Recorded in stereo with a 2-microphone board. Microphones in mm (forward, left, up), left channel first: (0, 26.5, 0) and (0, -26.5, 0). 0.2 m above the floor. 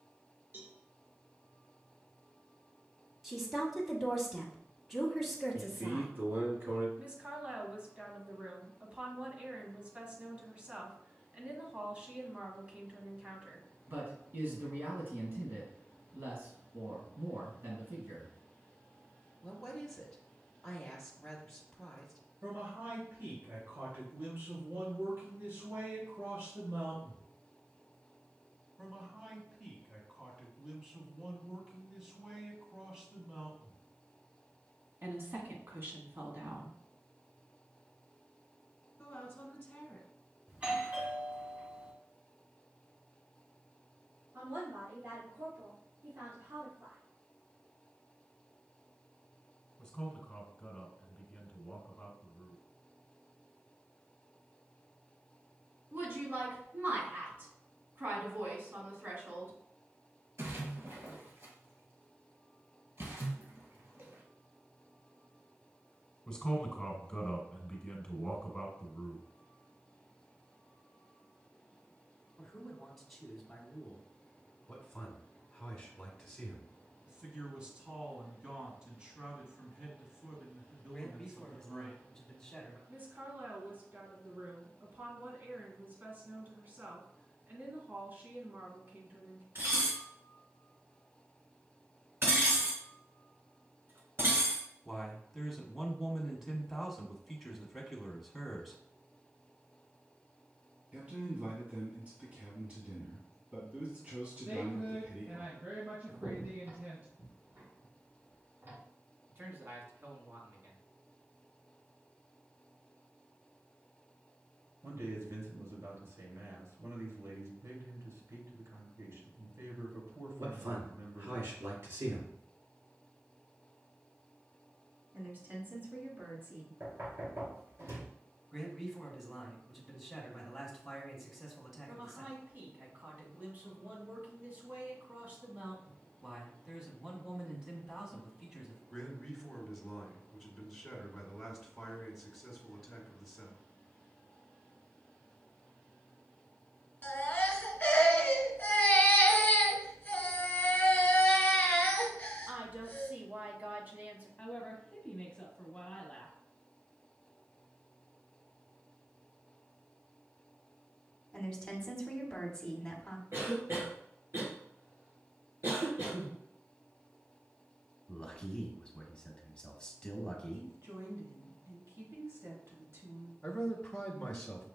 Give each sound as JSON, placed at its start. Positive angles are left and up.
{"t": 0.5, "sound": "a cowbell", "side_deg": -45, "distance_m": 1.5}
{"t": 3.2, "sound": "a woman speaking", "side_deg": 0, "distance_m": 1.1}
{"t": 5.5, "sound": "a man speaking", "side_deg": -45, "distance_m": 1.7}
{"t": 7.0, "sound": "a woman speaking", "side_deg": -25, "distance_m": 1.2}
{"t": 13.9, "sound": "a man speaking", "side_deg": -50, "distance_m": 2.5}
{"t": 19.4, "sound": "a woman speaking", "side_deg": 10, "distance_m": 1.0}
{"t": 22.4, "sound": "a man speaking", "side_deg": -55, "distance_m": 2.0}
{"t": 28.8, "sound": "a man speaking", "side_deg": -10, "distance_m": 1.6}
{"t": 35.0, "sound": "a woman speaking", "side_deg": -45, "distance_m": 1.4}
{"t": 39.0, "sound": "a woman speaking", "side_deg": 25, "distance_m": 1.1}
{"t": 40.5, "sound": "a doorbell", "side_deg": -25, "distance_m": 1.8}
{"t": 44.3, "sound": "a woman speaking", "side_deg": -60, "distance_m": 2.5}
{"t": 49.8, "sound": "a man speaking", "side_deg": 20, "distance_m": 1.3}
{"t": 55.9, "sound": "a woman speaking", "side_deg": -45, "distance_m": 1.8}
{"t": 60.4, "sound": "a splash", "side_deg": -60, "distance_m": 1.7}
{"t": 66.3, "sound": "a man speaking", "side_deg": 15, "distance_m": 1.4}
{"t": 72.4, "sound": "a man speaking", "side_deg": 5, "distance_m": 1.1}
{"t": 74.7, "sound": "a man speaking", "side_deg": 10, "distance_m": 1.5}
{"t": 77.0, "sound": "a man speaking", "side_deg": -20, "distance_m": 1.8}
{"t": 80.9, "sound": "a man speaking", "side_deg": 15, "distance_m": 1.3}
{"t": 82.9, "sound": "a woman speaking", "side_deg": -35, "distance_m": 1.7}
{"t": 89.5, "sound": "dishes clattering", "side_deg": -50, "distance_m": 1.5}
{"t": 94.8, "sound": "a man speaking", "side_deg": 0, "distance_m": 1.2}
{"t": 100.9, "sound": "a man speaking", "side_deg": -30, "distance_m": 1.9}
{"t": 104.5, "sound": "a woman speaking", "side_deg": -45, "distance_m": 1.9}
{"t": 106.1, "sound": "a crack", "side_deg": -50, "distance_m": 2.0}
{"t": 109.3, "sound": "a man speaking", "side_deg": -50, "distance_m": 1.6}
{"t": 114.8, "sound": "a man speaking", "side_deg": -65, "distance_m": 2.5}
{"t": 120.4, "sound": "a man speaking", "side_deg": -60, "distance_m": 2.0}
{"t": 125.1, "sound": "a woman speaking", "side_deg": -40, "distance_m": 1.9}
{"t": 126.8, "sound": "knocking", "side_deg": -60, "distance_m": 2.5}
{"t": 128.5, "sound": "a man speaking", "side_deg": 0, "distance_m": 1.5}
{"t": 131.9, "sound": "a man speaking", "side_deg": -40, "distance_m": 1.6}
{"t": 136.2, "sound": "a man speaking", "side_deg": -15, "distance_m": 1.6}
{"t": 138.9, "sound": "a man speaking", "side_deg": 5, "distance_m": 1.1}
{"t": 147.0, "sound": "a baby crying", "side_deg": 35, "distance_m": 1.1}
{"t": 152.5, "sound": "a woman speaking", "side_deg": -35, "distance_m": 1.3}
{"t": 154.4, "sound": "a woman speaking", "side_deg": 25, "distance_m": 1.2}
{"t": 161.3, "sound": "a woman speaking", "side_deg": 15, "distance_m": 1.2}
{"t": 163.3, "sound": "a cough", "side_deg": -65, "distance_m": 2.5}
{"t": 168.1, "sound": "a man speaking", "side_deg": 20, "distance_m": 1.0}
{"t": 170.5, "sound": "a woman speaking", "side_deg": -60, "distance_m": 2.5}
{"t": 173.4, "sound": "a man speaking", "side_deg": 15, "distance_m": 1.0}